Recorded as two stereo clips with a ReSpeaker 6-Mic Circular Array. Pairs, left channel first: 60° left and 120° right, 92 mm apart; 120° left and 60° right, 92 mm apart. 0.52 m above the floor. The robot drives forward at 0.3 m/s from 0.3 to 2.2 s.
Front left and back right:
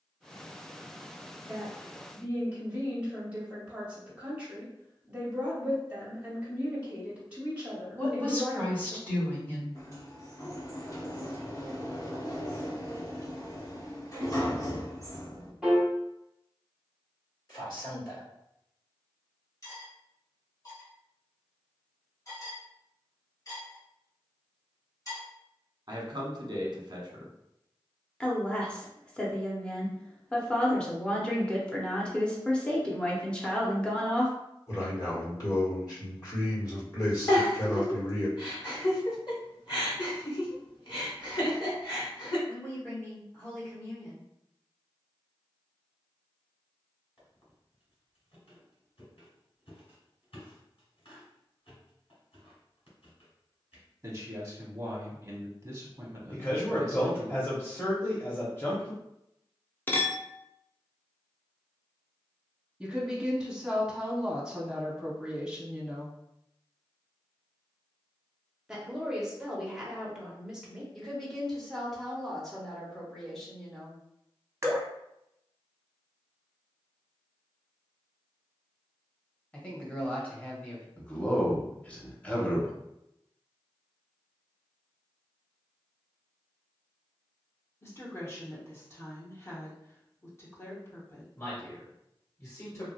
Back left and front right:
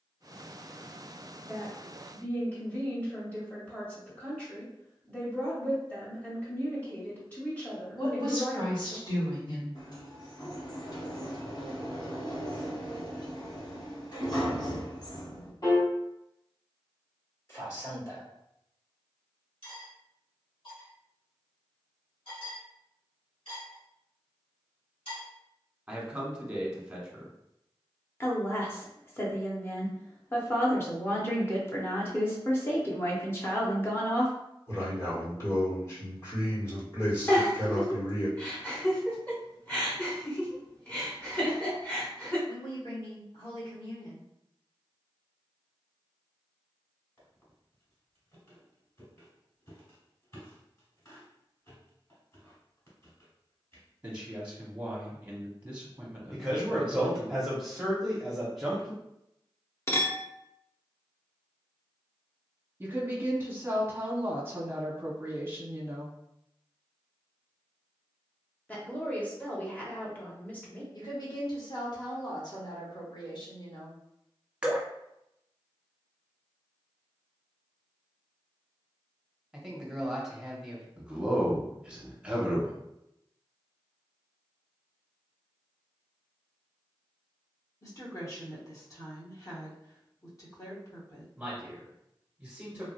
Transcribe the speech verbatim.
that, being convened from different parts of the country, they brought with them and communicated to each other What in was writing. Christ doing in法生的。I have come today to fetch her. "Alas," said the young man, "a father's a wandering good for naught who has forsaken wife and child and gone off—" Would I now indulge in dreams of bliss that cannot be real. When will you bring me Holy Communion? And she asked him why, in the disappointment of Because you are a goat, as absurdly as a junkie. You could begin to sell town lots on that appropriation, you know. That glorious spell we had out on Mister Maple. You could begin to sell town lots on that appropriation, you know. I think the girl ought to have the... The glow is inevitable. Mister Gresham at this time had, with declared purpose... My dear, you seem to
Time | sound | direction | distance
1.4 | a woman speaking | 175° left | 1.4 m
8.0 | a woman speaking | 130° left | 1.7 m
9.8 | a sliding door | 100° left | 0.7 m
15.6 | a piano | 155° left | 1.2 m
17.5 | a man speaking | 75° left | 1.8 m
19.6 | cutlery clinking | 110° left | 1.8 m
25.9 | a man speaking | 140° right | 0.9 m
28.2 | a woman speaking | 125° left | 0.7 m
34.7 | a man speaking | 85° left | 1.9 m
37.3 | a giggle | 55° left | 1.1 m
42.5 | a woman speaking | 120° left | 1.1 m
47.2 | a squeak | 65° left | 1.5 m
54.0 | a man speaking | 115° right | 0.7 m
56.3 | a man speaking | 25° left | 0.8 m
59.9 | a clink | 105° left | 0.6 m
62.8 | a woman speaking | 50° right | 0.7 m
68.7 | a woman speaking | 165° left | 0.8 m
70.9 | a woman speaking | 145° left | 1.1 m
74.6 | dripping | 125° right | 0.8 m
79.5 | a man speaking | 10° left | 0.8 m
81.0 | a man speaking | 5° left | 0.7 m
87.8 | a woman speaking | 105° left | 1.0 m
91.4 | a man speaking | 10° left | 1.3 m